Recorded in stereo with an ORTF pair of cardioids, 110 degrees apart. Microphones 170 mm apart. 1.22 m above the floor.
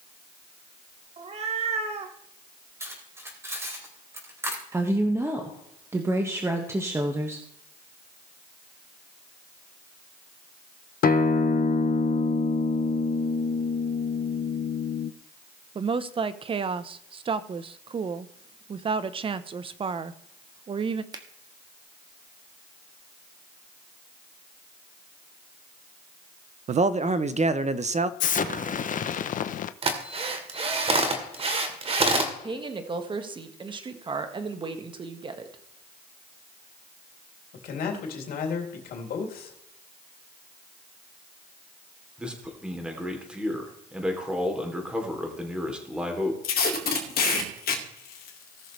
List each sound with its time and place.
1.2 s a cat meowing: 40° right, 1.6 m
2.8 s cutlery clinking: 15° right, 3.5 m
4.7 s a woman speaking: 15° right, 1.5 m
11.0 s a guitar: 60° left, 0.7 m
15.8 s a woman speaking: 30° right, 0.9 m
21.1 s a finger snap: 25° right, 1.5 m
26.7 s a man speaking: 40° right, 0.7 m
28.2 s an explosion: 50° left, 0.7 m
29.8 s a drill: 35° right, 2 m
32.4 s a woman speaking: 30° right, 1.6 m
37.5 s a man speaking: 60° left, 4 m
42.2 s a man speaking: 5° right, 3 m
46.4 s tape being pulled: 60° left, 2.5 m